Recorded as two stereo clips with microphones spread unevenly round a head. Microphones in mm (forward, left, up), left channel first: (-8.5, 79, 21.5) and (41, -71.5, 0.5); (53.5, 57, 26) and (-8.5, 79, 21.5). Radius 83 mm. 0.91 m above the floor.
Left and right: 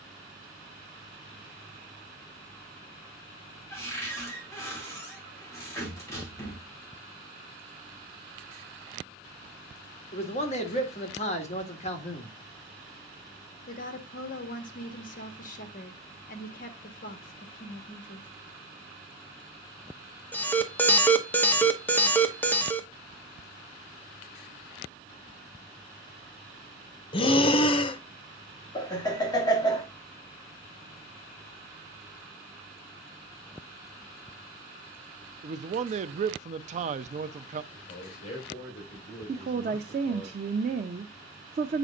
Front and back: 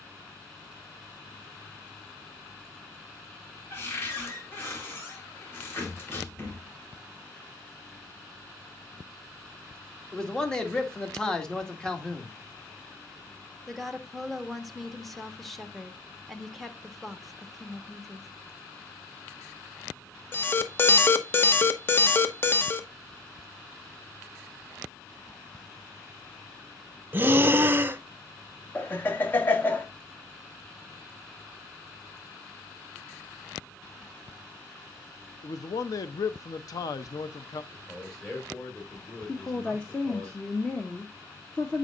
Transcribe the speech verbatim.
It was the one they had ripped from the Taj north of Calhoun. The god Apollo once made himself a shepherd, and he kept the flocks of King Admetus. It was the one they had ripped from the Taj north of Calhoun. Behold, I say unto you, nay, for from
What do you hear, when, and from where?
3.7 s a cupboard door: 35° left, 3.5 m
10.1 s a man speaking: 60° left, 1.8 m
13.7 s a woman speaking: 70° left, 1.4 m
20.3 s an alarm: 25° left, 0.9 m
27.1 s breathing: 155° left, 0.5 m
28.8 s laughter: 40° left, 1.7 m
35.4 s a man speaking: 45° right, 0.5 m
37.7 s a man speaking: 60° left, 3 m
39.3 s a woman speaking: 95° right, 0.5 m